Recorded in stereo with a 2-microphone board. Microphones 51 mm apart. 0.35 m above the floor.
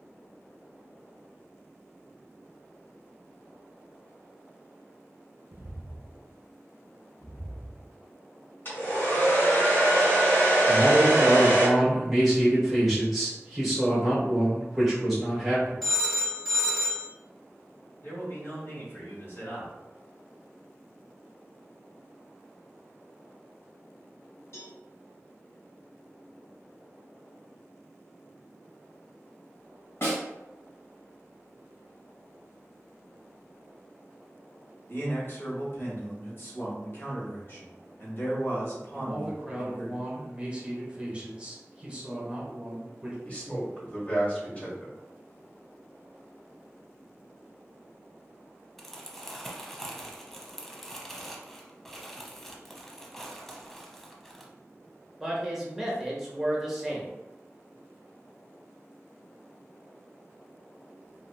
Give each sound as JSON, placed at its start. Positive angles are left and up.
{"t": 5.5, "sound": "footsteps", "side_deg": -60, "distance_m": 0.6}
{"t": 8.7, "sound": "a hair dryer", "side_deg": 40, "distance_m": 1.9}
{"t": 10.7, "sound": "a man speaking", "side_deg": -5, "distance_m": 1.5}
{"t": 15.8, "sound": "a phone ringing", "side_deg": 5, "distance_m": 1.2}
{"t": 18.0, "sound": "a man speaking", "side_deg": 55, "distance_m": 1.8}
{"t": 24.5, "sound": "a cowbell", "side_deg": 70, "distance_m": 1.4}
{"t": 30.0, "sound": "a snare drum", "side_deg": 45, "distance_m": 1.8}
{"t": 34.9, "sound": "a man speaking", "side_deg": 50, "distance_m": 1.5}
{"t": 38.9, "sound": "a man speaking", "side_deg": -20, "distance_m": 1.1}
{"t": 43.2, "sound": "a man speaking", "side_deg": 30, "distance_m": 1.5}
{"t": 48.8, "sound": "crumpling", "side_deg": 5, "distance_m": 0.5}
{"t": 55.2, "sound": "a man speaking", "side_deg": -5, "distance_m": 0.9}